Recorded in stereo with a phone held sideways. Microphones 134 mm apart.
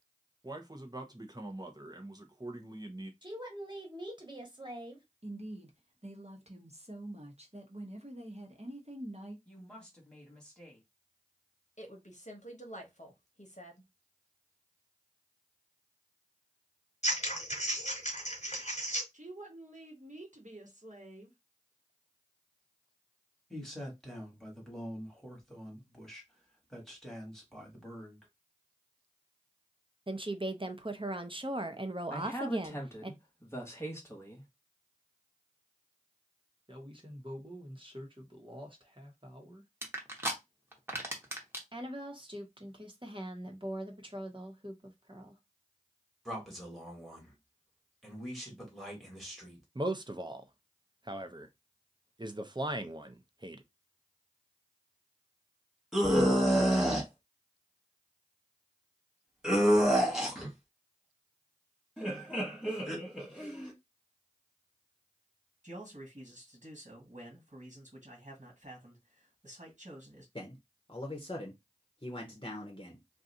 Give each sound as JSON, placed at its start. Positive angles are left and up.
{"t": 0.4, "sound": "a man speaking", "side_deg": -30, "distance_m": 0.7}
{"t": 3.2, "sound": "a woman speaking", "side_deg": -35, "distance_m": 1.1}
{"t": 5.2, "sound": "a woman speaking", "side_deg": -50, "distance_m": 0.9}
{"t": 9.4, "sound": "a woman speaking", "side_deg": 5, "distance_m": 1.5}
{"t": 11.8, "sound": "a woman speaking", "side_deg": 60, "distance_m": 1.0}
{"t": 17.0, "sound": "scissors", "side_deg": 55, "distance_m": 1.2}
{"t": 19.1, "sound": "a woman speaking", "side_deg": -65, "distance_m": 1.2}
{"t": 23.5, "sound": "a man speaking", "side_deg": 5, "distance_m": 1.5}
{"t": 30.1, "sound": "a woman speaking", "side_deg": -40, "distance_m": 0.5}
{"t": 32.1, "sound": "a man speaking", "side_deg": 20, "distance_m": 1.3}
{"t": 36.7, "sound": "a man speaking", "side_deg": -40, "distance_m": 1.0}
{"t": 39.8, "sound": "crushing", "side_deg": -15, "distance_m": 0.9}
{"t": 41.7, "sound": "a woman speaking", "side_deg": -40, "distance_m": 1.0}
{"t": 46.2, "sound": "a man speaking", "side_deg": 0, "distance_m": 1.5}
{"t": 49.8, "sound": "a man speaking", "side_deg": -35, "distance_m": 0.5}
{"t": 55.9, "sound": "a scream", "side_deg": -5, "distance_m": 1.8}
{"t": 62.0, "sound": "laughter", "side_deg": -5, "distance_m": 1.8}
{"t": 65.6, "sound": "a man speaking", "side_deg": -60, "distance_m": 1.7}
{"t": 70.3, "sound": "a man speaking", "side_deg": 35, "distance_m": 0.7}